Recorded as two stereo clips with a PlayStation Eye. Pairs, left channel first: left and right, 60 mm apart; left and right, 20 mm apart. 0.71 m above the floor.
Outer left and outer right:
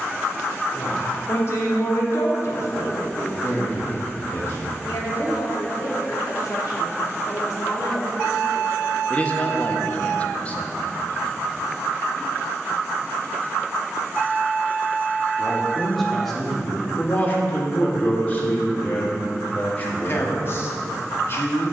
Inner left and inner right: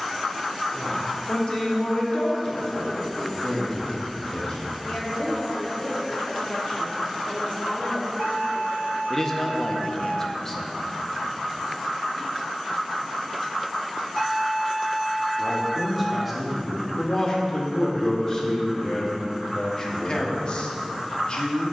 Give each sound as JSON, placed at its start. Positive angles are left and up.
{"t": 0.7, "sound": "a man speaking", "side_deg": 45, "distance_m": 1.4}
{"t": 3.4, "sound": "a man speaking", "side_deg": 40, "distance_m": 1.1}
{"t": 4.8, "sound": "a woman speaking", "side_deg": 60, "distance_m": 1.5}
{"t": 9.1, "sound": "a man speaking", "side_deg": 20, "distance_m": 0.6}
{"t": 15.4, "sound": "a man speaking", "side_deg": 0, "distance_m": 1.2}
{"t": 17.0, "sound": "a man speaking", "side_deg": 30, "distance_m": 1.1}
{"t": 20.1, "sound": "a man speaking", "side_deg": 40, "distance_m": 0.9}